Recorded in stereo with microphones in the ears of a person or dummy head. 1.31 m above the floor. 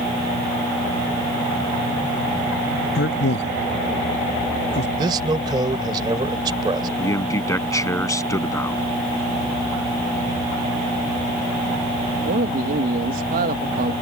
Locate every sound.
3.0 s a man speaking: 45° left (ahead or behind)
5.0 s a man speaking: 20° right (ahead or behind)
7.0 s a man speaking: 10° left (ahead or behind)
12.2 s a man speaking: 45° right (ahead or behind)